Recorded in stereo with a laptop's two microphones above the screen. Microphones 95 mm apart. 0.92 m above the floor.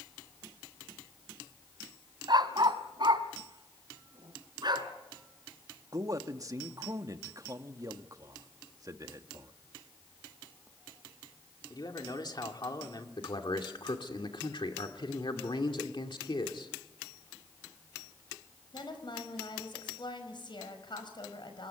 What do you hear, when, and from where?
2.3 s a dog barking: 55° right (ahead or behind), 1.9 m
5.9 s a man speaking: 40° right (ahead or behind), 1.6 m
11.7 s a man speaking: 50° left (ahead or behind), 3 m
13.2 s a man speaking: 60° left (ahead or behind), 2.5 m
18.7 s a woman speaking: 60° left (ahead or behind), 5.5 m